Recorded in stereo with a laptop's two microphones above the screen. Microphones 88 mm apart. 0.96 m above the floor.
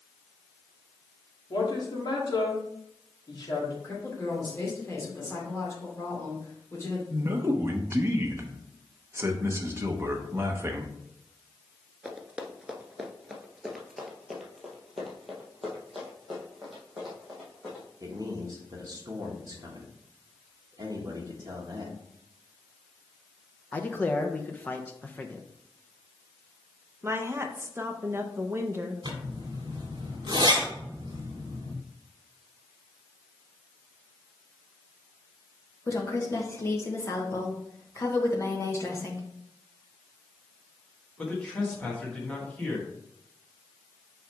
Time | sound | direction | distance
1.5 | a woman speaking | 55° left (ahead or behind) | 2 m
3.8 | a woman speaking | 30° left (ahead or behind) | 2 m
7.1 | a man speaking | 30° right (ahead or behind) | 0.8 m
12.1 | running footsteps | 10° right (ahead or behind) | 0.9 m
18.0 | a man speaking | 45° right (ahead or behind) | 1.3 m
23.7 | a man speaking | 20° left (ahead or behind) | 0.6 m
27.0 | a woman speaking | 30° right (ahead or behind) | 0.6 m
29.1 | a zipper | 55° right (ahead or behind) | 2 m
35.9 | a woman speaking | 30° left (ahead or behind) | 1.0 m
41.2 | a man speaking | 15° left (ahead or behind) | 1.2 m